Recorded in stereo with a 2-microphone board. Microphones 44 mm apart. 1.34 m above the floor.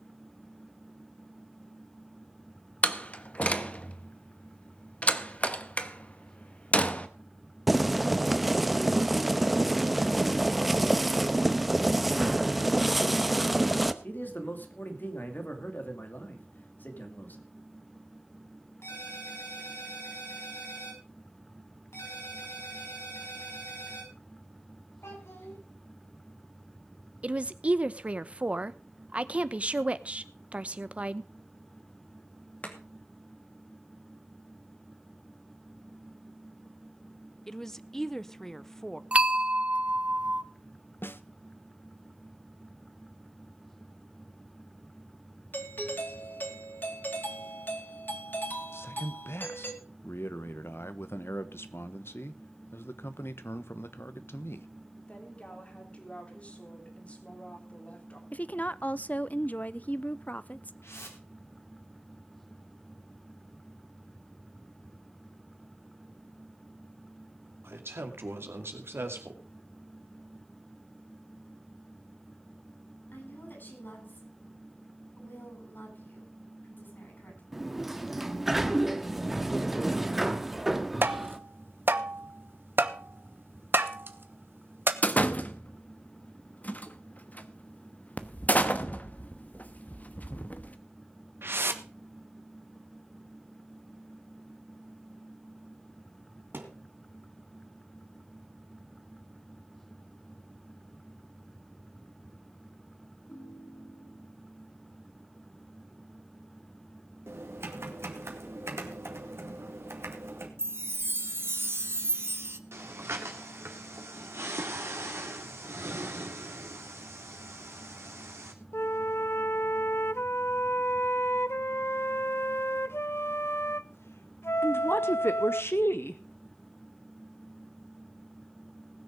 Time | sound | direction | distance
2.8 | a door slam | 30° left (ahead or behind) | 0.9 m
7.7 | boiling | centre (ahead or behind) | 0.8 m
14.0 | a man speaking | 45° left (ahead or behind) | 2.5 m
18.8 | a ringtone | 85° left | 9.5 m
25.0 | a child speaking | 85° left | 7 m
27.2 | a woman speaking | 30° right (ahead or behind) | 0.8 m
32.6 | chopping | 30° left (ahead or behind) | 2.5 m
37.5 | a woman speaking | 10° left (ahead or behind) | 0.6 m
39.1 | a bell | 30° right (ahead or behind) | 0.7 m
41.0 | a snare drum | 55° left (ahead or behind) | 0.7 m
45.5 | a doorbell | 50° left (ahead or behind) | 2.5 m
48.7 | a man speaking | 65° left (ahead or behind) | 1.2 m
55.1 | a woman speaking | 30° left (ahead or behind) | 3.5 m
58.3 | a woman speaking | 35° left (ahead or behind) | 0.6 m
60.8 | a whoosh | 85° left | 3.5 m
67.6 | a man speaking | 65° right (ahead or behind) | 2.5 m
73.1 | a woman speaking | 45° left (ahead or behind) | 7.5 m
77.5 | a sliding door | 5° right (ahead or behind) | 1.0 m
81.0 | tapping | 55° right (ahead or behind) | 1.0 m
85.0 | a door slam | 35° left (ahead or behind) | 1.0 m
91.4 | a whoosh | 60° right (ahead or behind) | 1.1 m
96.5 | a thud | 55° right (ahead or behind) | 2.5 m
103.3 | a ringtone | 80° left | 4.5 m
107.3 | typing on a keyboard | 70° right (ahead or behind) | 2.5 m
110.6 | a chime | 65° right (ahead or behind) | 1.0 m
112.7 | breathing | 75° right (ahead or behind) | 2.5 m
118.7 | a flute | 70° left (ahead or behind) | 0.5 m
124.6 | a woman speaking | 65° left (ahead or behind) | 0.5 m